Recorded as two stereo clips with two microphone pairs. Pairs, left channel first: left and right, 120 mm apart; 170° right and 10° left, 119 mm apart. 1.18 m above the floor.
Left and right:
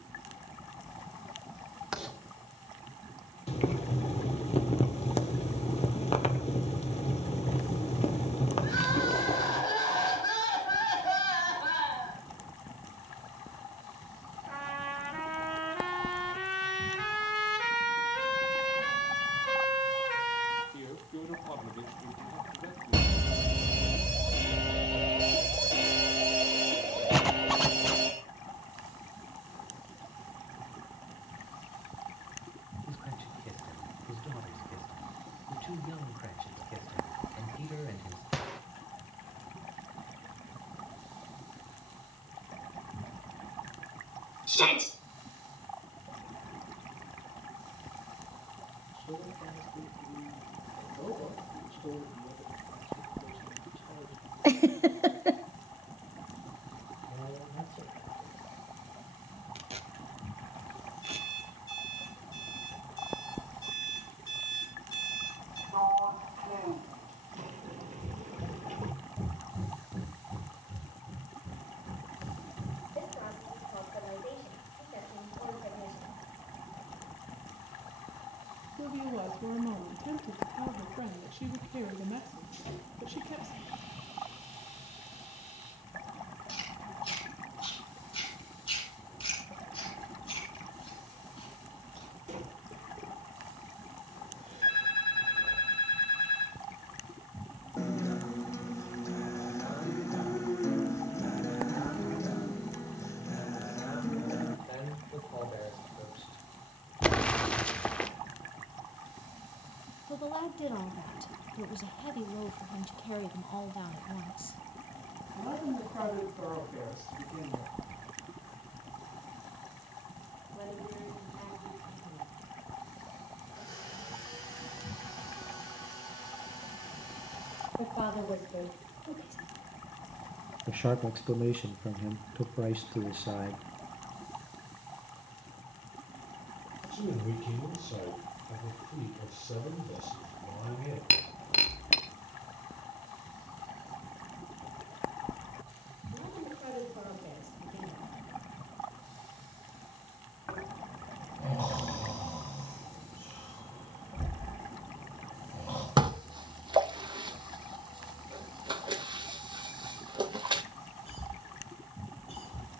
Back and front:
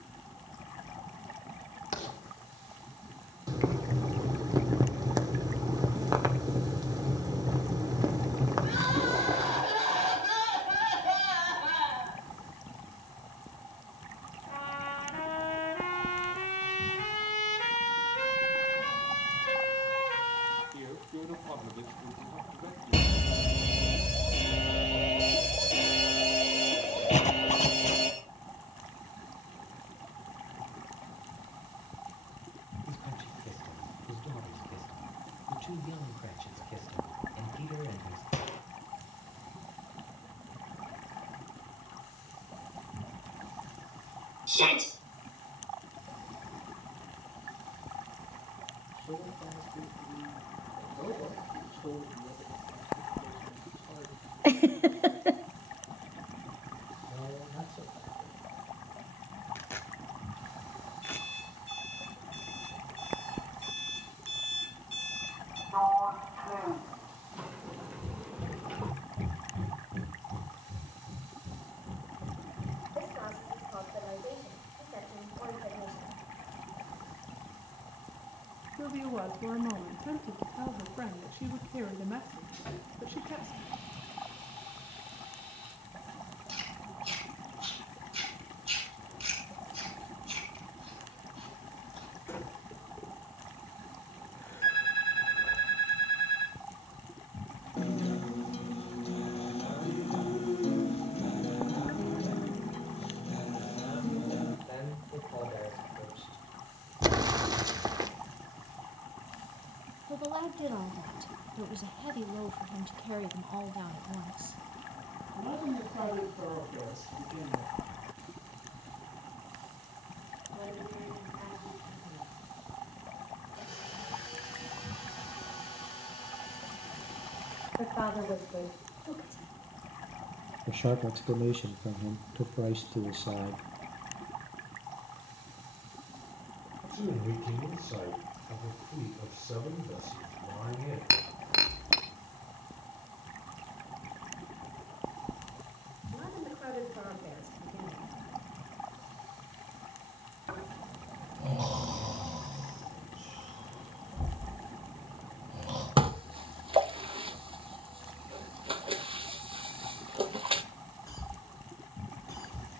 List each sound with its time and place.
1.9 s writing: 175° right, 2.5 m
3.5 s boiling: 65° left, 1.4 m
8.6 s crying: 30° left, 7 m
14.5 s a trumpet: 175° right, 4 m
20.7 s a man speaking: 50° left, 2 m
22.9 s an alarm: 145° right, 2.5 m
27.1 s a zipper: straight behind, 0.8 m
32.9 s a man speaking: 165° left, 3.5 m
38.3 s a gunshot: straight behind, 1.1 m
44.5 s a shout: 10° left, 5 m
48.9 s a man speaking: 125° left, 8 m
54.4 s a giggle: 45° right, 0.7 m
57.1 s a man speaking: 95° left, 5.5 m
59.5 s tearing paper: 105° right, 1.1 m
61.0 s an alarm clock: 145° left, 8 m
65.7 s a sliding door: 70° right, 0.6 m
68.0 s breathing: 25° right, 2 m
73.0 s a woman speaking: 75° left, 6 m
78.8 s a woman speaking: 65° right, 2 m
82.5 s sawing: 110° left, 5 m
86.5 s chewing: 45° left, 6.5 m
92.3 s breathing: 100° right, 2 m
94.6 s a phone ringing: 140° left, 7 m
97.8 s a guitar: 155° left, 0.6 m
104.7 s a man speaking: 140° left, 4.5 m
107.0 s an explosion: 15° left, 0.8 m
110.1 s a woman speaking: 50° left, 1.2 m
115.3 s a woman speaking: 15° right, 10 m
120.5 s a woman speaking: 15° left, 5 m
123.5 s a blender: 145° left, 5.5 m
127.8 s a woman speaking: 120° left, 6 m
130.7 s a man speaking: 15° right, 0.8 m
136.9 s a man speaking: 75° left, 4.5 m
141.1 s breaking glass: 70° left, 1.1 m
146.1 s a woman speaking: 55° right, 4 m
150.5 s snoring: 15° left, 4 m
156.0 s dishes clattering: 35° right, 0.6 m
161.1 s a cough: 125° left, 5 m